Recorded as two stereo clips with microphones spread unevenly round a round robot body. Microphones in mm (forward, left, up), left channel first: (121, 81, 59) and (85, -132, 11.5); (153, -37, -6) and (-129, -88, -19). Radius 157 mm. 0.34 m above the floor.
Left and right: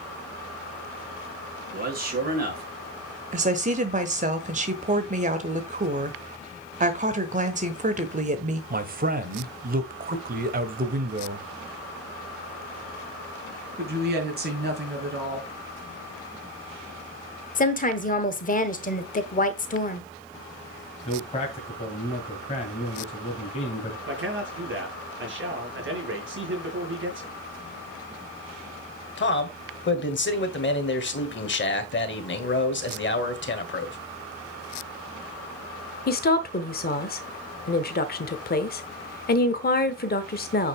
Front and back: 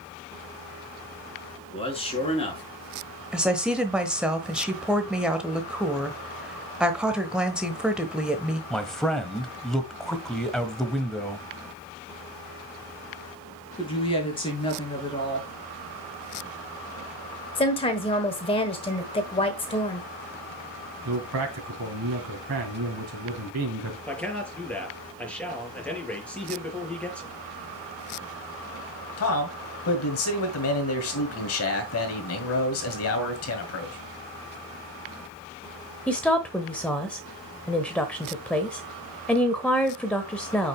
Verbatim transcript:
Was sure enough. As I seated myself and she poured me out a liqueur, I caught her glancing furtively at me. My friend looked quickly out of the window. But Juliet had seen nothing of it all. Sometimes he almost vanished in the thick white storm. No practicable Michael Cran knew him as a living being, but I cannot do that. I shall, at any rate, see him before he gets him. Tom, who had been sitting with the men in their sleeping shack that evening, rose as the hour of ten approached. He stopped when he saw us. An introduction took place, and he inquired for Doctor Snell.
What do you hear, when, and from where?
1.6 s a man speaking: 60° right, 5 m
3.3 s a woman speaking: 85° right, 1.1 m
8.7 s a man speaking: 80° right, 1.6 m
13.8 s a woman speaking: 65° right, 4.5 m
17.6 s a woman speaking: 65° left, 1.3 m
21.1 s a man speaking: 150° left, 2.5 m
24.1 s a man speaking: 75° right, 4.5 m
29.2 s a man speaking: 50° left, 2 m
36.1 s a woman speaking: 95° left, 0.9 m